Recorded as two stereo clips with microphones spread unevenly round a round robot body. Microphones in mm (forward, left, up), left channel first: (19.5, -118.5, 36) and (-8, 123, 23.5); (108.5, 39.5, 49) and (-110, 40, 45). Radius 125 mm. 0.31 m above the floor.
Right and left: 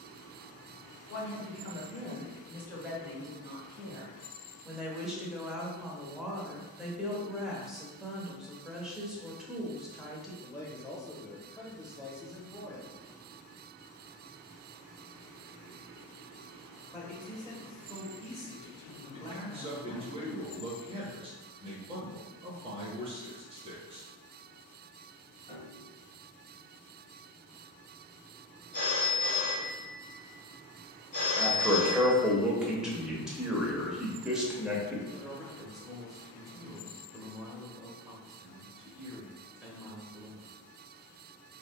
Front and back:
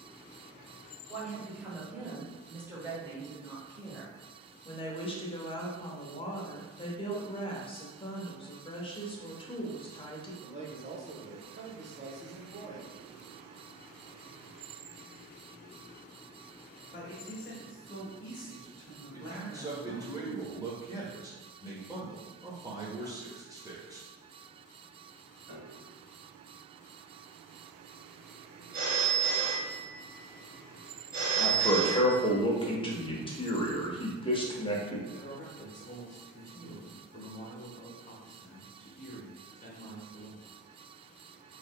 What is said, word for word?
What had become of him, Mister Redney did not care. When they wished to go out upon the water, they built rafts of bundles of brushes or tools tied to the ladies also would cut the slices of oil. But it isn't so easy to turn the black. It adds up into a roll of canvas in a bundle of five or six sticks. After a careful look into the interior, he disconnected. There are records almost continually from the arrival of Potsdam to Erie, ten miles below.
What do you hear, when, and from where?
1.1 s a woman speaking: 95° right, 1.6 m; by 4.2 s 110° left, 1.5 m
4.7 s a woman speaking: 20° left, 1.0 m
10.4 s a man speaking: 155° right, 1.0 m
16.9 s a man speaking: 15° right, 1.1 m
19.1 s a man speaking: 125° left, 1.0 m
25.5 s a piano: 155° right, 1.3 m
28.7 s a phone ringing: 140° right, 1.3 m
31.4 s a man speaking: 20° left, 1.0 m
35.1 s a man speaking: 10° left, 1.4 m